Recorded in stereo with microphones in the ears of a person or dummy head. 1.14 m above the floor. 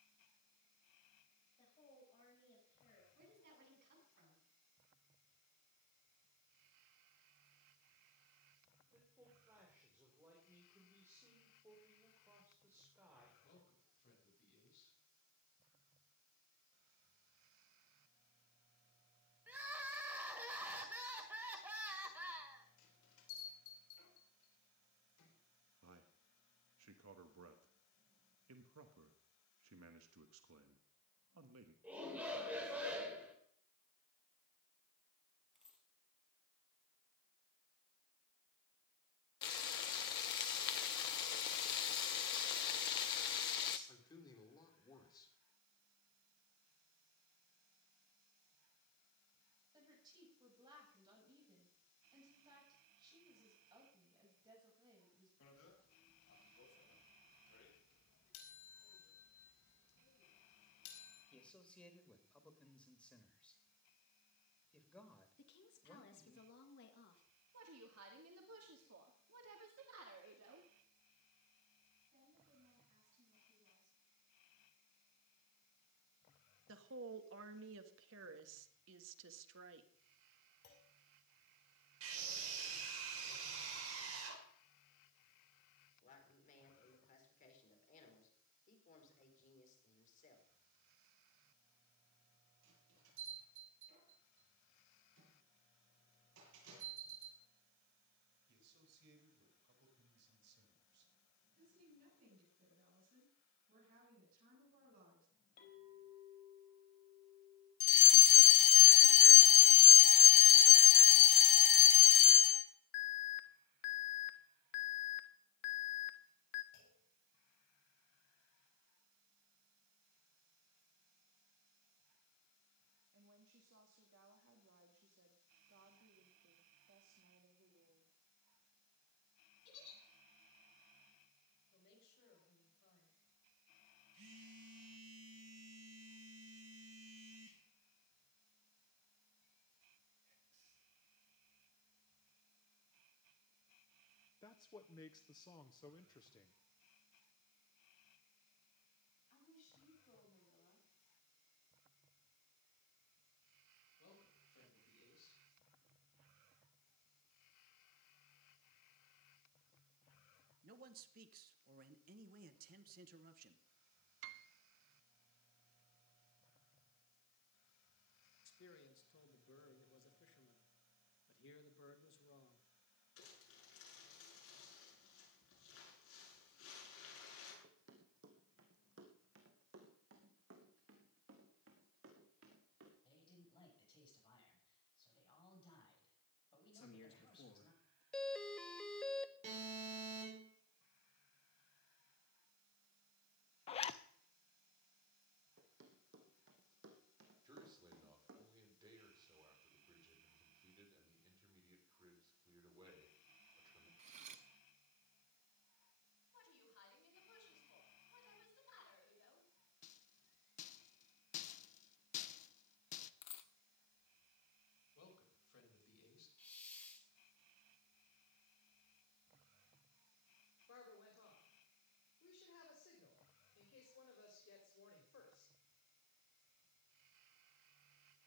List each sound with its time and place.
1.6 s a woman speaking: 30° left (ahead or behind), 8 m
3.1 s a woman speaking: 55° right (ahead or behind), 9 m
8.9 s a man speaking: 10° right (ahead or behind), 3.5 m
13.4 s a woman speaking: 45° left (ahead or behind), 7 m
19.5 s crying: 10° right (ahead or behind), 1.8 m
22.8 s a bell: 70° left (ahead or behind), 4.5 m
25.8 s a man speaking: 85° right, 1.1 m
31.8 s a shout: 10° right (ahead or behind), 4 m
35.5 s a dropped coin: 5° right (ahead or behind), 3 m
39.4 s frying: 20° left (ahead or behind), 0.6 m
43.9 s a man speaking: 20° left (ahead or behind), 3 m
49.7 s a woman speaking: 20° right (ahead or behind), 9 m
55.4 s a bicycle bell: 80° left, 5 m
61.3 s a man speaking: 5° left (ahead or behind), 1.5 m
65.4 s a woman speaking: 60° left (ahead or behind), 1.9 m
67.5 s a woman speaking: 85° right, 1.8 m
72.1 s a woman speaking: 35° right (ahead or behind), 10 m
76.7 s a woman speaking: 70° right (ahead or behind), 1.7 m
80.6 s a clunk: 50° left (ahead or behind), 2.0 m
82.0 s a scream: 75° right (ahead or behind), 6 m
86.0 s a man speaking: 45° left (ahead or behind), 5 m
92.6 s a bell: 65° right (ahead or behind), 8.5 m
98.5 s a man speaking: 60° right (ahead or behind), 4.5 m
101.6 s a woman speaking: 50° right (ahead or behind), 8 m
105.6 s a clink: 45° left (ahead or behind), 4 m
107.8 s a fire alarm: 40° left (ahead or behind), 2.5 m
112.9 s an alarm: 60° left (ahead or behind), 1.1 m
116.7 s a clunk: 65° left (ahead or behind), 8.5 m
123.1 s a woman speaking: 65° right (ahead or behind), 2 m
129.7 s a giggle: 60° left (ahead or behind), 9 m
131.7 s a woman speaking: 55° left (ahead or behind), 6 m
134.1 s a phone buzzing: 70° right (ahead or behind), 8.5 m
140.2 s whispering: 40° right (ahead or behind), 3.5 m
144.4 s a man speaking: 20° left (ahead or behind), 0.8 m
149.3 s a woman speaking: 40° left (ahead or behind), 6.5 m
154.0 s a woman speaking: 80° left, 6 m
160.6 s a man speaking: 45° right (ahead or behind), 1.3 m
164.2 s a piano: 70° right (ahead or behind), 0.9 m
168.4 s a man speaking: 70° left (ahead or behind), 1.6 m
173.2 s crumpling: 80° left, 7.5 m
177.6 s running footsteps: 60° right (ahead or behind), 2.5 m; by 182.9 s 75° right (ahead or behind), 4.5 m
183.0 s a man speaking: 25° left (ahead or behind), 7 m
186.7 s a man speaking: 65° left (ahead or behind), 1.8 m
188.1 s a doorbell: 5° left (ahead or behind), 0.6 m
189.4 s an alarm: 35° right (ahead or behind), 5.5 m
193.7 s a zipper: 30° left (ahead or behind), 0.6 m
195.6 s running footsteps: 65° right (ahead or behind), 3 m
197.4 s a man speaking: 20° right (ahead or behind), 4.5 m
204.0 s cutlery clinking: 40° right (ahead or behind), 0.9 m
206.3 s a woman speaking: 85° left, 6 m
209.8 s a rattle: 40° left (ahead or behind), 0.8 m
213.2 s a dropped coin: 30° left (ahead or behind), 0.7 m
214.9 s a woman speaking: 80° left, 5 m
216.4 s a hiss: 10° left (ahead or behind), 1.0 m
220.7 s a woman speaking: 70° left (ahead or behind), 3 m